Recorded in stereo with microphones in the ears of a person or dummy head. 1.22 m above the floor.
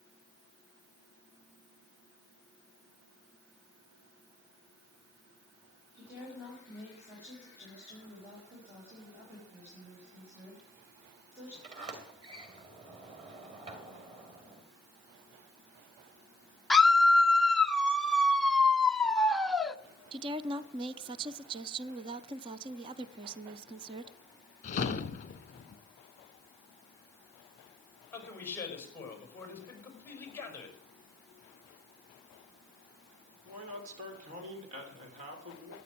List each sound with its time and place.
5.9 s a woman speaking: 10° right (ahead or behind), 6 m
11.6 s a sliding door: 35° right (ahead or behind), 2.5 m
16.7 s a scream: 10° left (ahead or behind), 0.6 m
20.1 s a woman speaking: 20° right (ahead or behind), 0.7 m
24.6 s a whoosh: 45° left (ahead or behind), 1.5 m
28.1 s a man speaking: 10° left (ahead or behind), 5.5 m
33.5 s a man speaking: 45° right (ahead or behind), 4.5 m